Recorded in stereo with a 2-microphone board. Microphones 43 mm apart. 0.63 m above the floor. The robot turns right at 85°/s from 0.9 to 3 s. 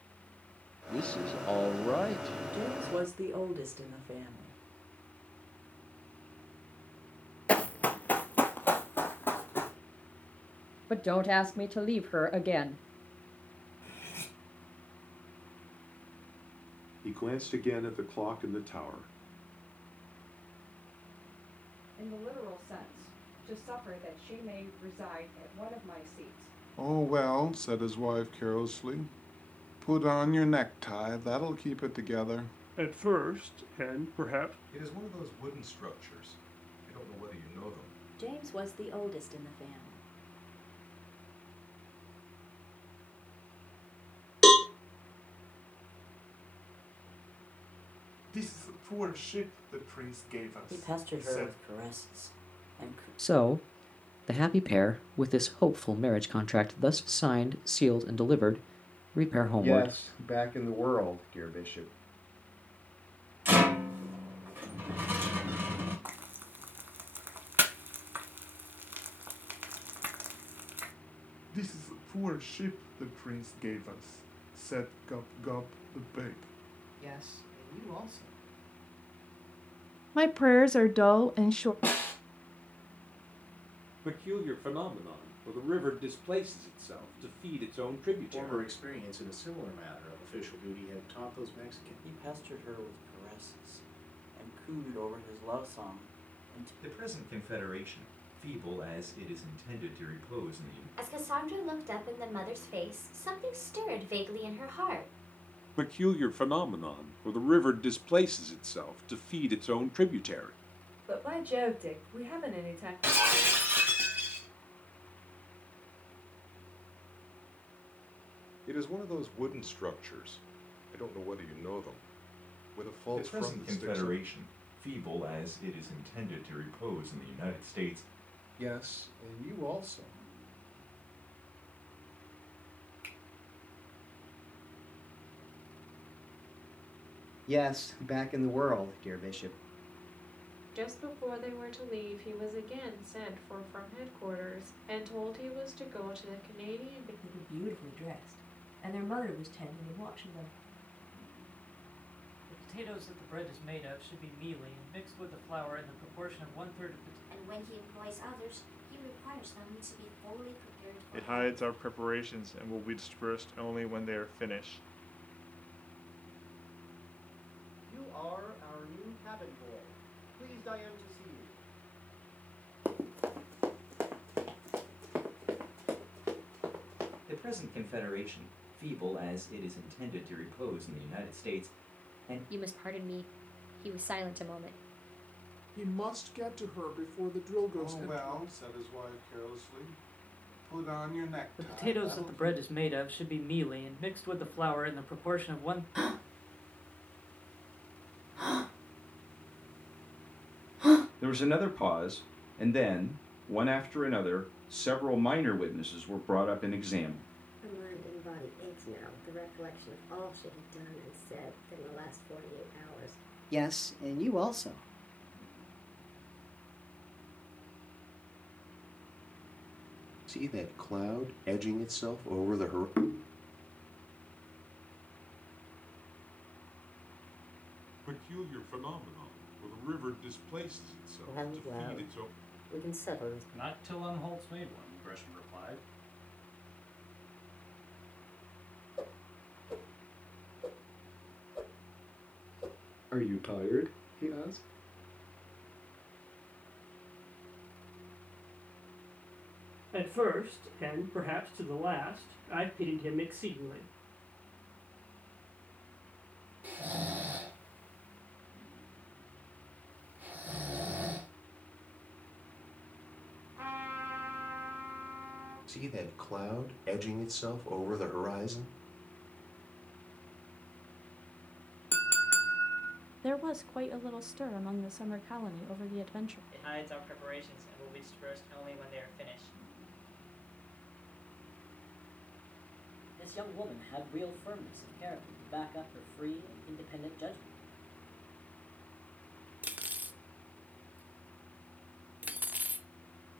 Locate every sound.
0.9 s a man speaking: 25° left (ahead or behind), 0.6 m; by 2.4 s centre (ahead or behind), 0.6 m
2.5 s a woman speaking: 135° right, 1.9 m; by 4.6 s 95° right, 1.9 m
7.5 s running footsteps: 30° left (ahead or behind), 0.8 m; by 9.7 s 55° left (ahead or behind), 1.9 m
10.9 s a woman speaking: 25° left (ahead or behind), 0.5 m
13.8 s cutlery clinking: 75° left (ahead or behind), 2.5 m
17.0 s a man speaking: 30° left (ahead or behind), 1.4 m
22.0 s a woman speaking: 45° right (ahead or behind), 2 m
26.8 s a man speaking: 20° left (ahead or behind), 0.7 m
32.8 s a man speaking: 30° right (ahead or behind), 0.7 m
34.7 s a man speaking: 10° left (ahead or behind), 4.5 m
38.2 s a woman speaking: 15° left (ahead or behind), 2.0 m
44.4 s a cowbell: 5° left (ahead or behind), 1.1 m
48.3 s a man speaking: 5° left (ahead or behind), 4 m
50.7 s a man speaking: 70° right (ahead or behind), 2 m
53.2 s a man speaking: 10° left (ahead or behind), 0.5 m
59.6 s a man speaking: 45° left (ahead or behind), 1.3 m
63.5 s a rattle: 55° right (ahead or behind), 2 m
66.0 s frying: 50° right (ahead or behind), 1.0 m
71.5 s a man speaking: 15° left (ahead or behind), 1.0 m
77.0 s a man speaking: 35° right (ahead or behind), 2.5 m
80.2 s a woman speaking: 20° left (ahead or behind), 0.5 m
81.8 s a snare drum: 45° left (ahead or behind), 2.5 m
84.0 s a man speaking: 35° right (ahead or behind), 1.3 m
88.3 s a man speaking: 15° left (ahead or behind), 4 m
92.0 s a man speaking: 60° right (ahead or behind), 2 m
96.8 s a man speaking: 65° right (ahead or behind), 4.5 m
101.0 s a woman speaking: 75° right (ahead or behind), 3 m
105.8 s a man speaking: 20° left (ahead or behind), 0.6 m
111.1 s a woman speaking: 45° right (ahead or behind), 2.5 m
113.0 s breaking glass: 55° right (ahead or behind), 2.5 m
118.7 s a man speaking: 25° left (ahead or behind), 1.1 m
123.2 s a man speaking: 50° right (ahead or behind), 3 m
128.6 s a man speaking: 60° right (ahead or behind), 1.8 m
133.0 s a finger snap: 55° right (ahead or behind), 2.0 m
137.5 s a man speaking: 5° left (ahead or behind), 1.6 m
140.8 s a woman speaking: 15° right (ahead or behind), 2 m
147.2 s a woman speaking: 10° left (ahead or behind), 4.5 m
152.5 s a man speaking: 10° left (ahead or behind), 4.5 m
157.3 s a woman speaking: 60° right (ahead or behind), 4 m
161.1 s a man speaking: 10° left (ahead or behind), 0.6 m
167.9 s a man speaking: 35° left (ahead or behind), 3 m
172.8 s running footsteps: 50° right (ahead or behind), 1.4 m; by 177.2 s 70° right (ahead or behind), 4 m
177.3 s a man speaking: 65° right (ahead or behind), 3.5 m
182.5 s a woman speaking: 40° right (ahead or behind), 1.0 m
185.8 s a woman speaking: 5° left (ahead or behind), 1.4 m
187.7 s a man speaking: 15° left (ahead or behind), 4 m
191.6 s a man speaking: 45° left (ahead or behind), 1.3 m
195.9 s a gasp: 15° right (ahead or behind), 2 m
201.2 s a man speaking: 15° left (ahead or behind), 1.1 m
207.6 s a woman speaking: 60° left (ahead or behind), 2.5 m
213.5 s a man speaking: 5° left (ahead or behind), 0.9 m
220.3 s a man speaking: 10° right (ahead or behind), 1.1 m
223.0 s knocking: 40° left (ahead or behind), 1.0 m
228.1 s a man speaking: 30° right (ahead or behind), 2 m
231.3 s a woman speaking: 65° left (ahead or behind), 1.4 m
233.5 s a man speaking: 10° right (ahead or behind), 3.5 m
239.0 s a whoosh: 5° left (ahead or behind), 4 m
243.1 s a man speaking: 30° left (ahead or behind), 1.3 m
249.9 s a man speaking: 55° right (ahead or behind), 2 m
256.6 s snoring: 45° right (ahead or behind), 1.5 m
263.6 s a trumpet: 65° right (ahead or behind), 2 m
265.7 s a man speaking: centre (ahead or behind), 3 m
271.9 s a clink: 55° left (ahead or behind), 1.1 m
273.2 s a woman speaking: 15° right (ahead or behind), 0.7 m
276.5 s a man speaking: 10° left (ahead or behind), 2.5 m
283.2 s a man speaking: 50° left (ahead or behind), 1.6 m
289.6 s cutlery clinking: 45° right (ahead or behind), 0.5 m